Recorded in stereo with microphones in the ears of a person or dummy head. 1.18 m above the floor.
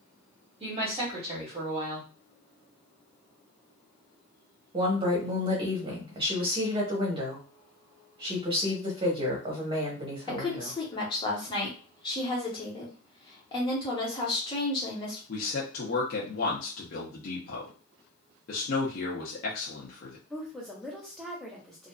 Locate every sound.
0.6 s a woman speaking: 30° right (ahead or behind), 0.9 m
4.7 s a woman speaking: 30° right (ahead or behind), 1.0 m
10.3 s a woman speaking: 20° left (ahead or behind), 1.0 m
15.3 s a man speaking: 50° left (ahead or behind), 0.7 m
20.3 s a woman speaking: 5° right (ahead or behind), 1.0 m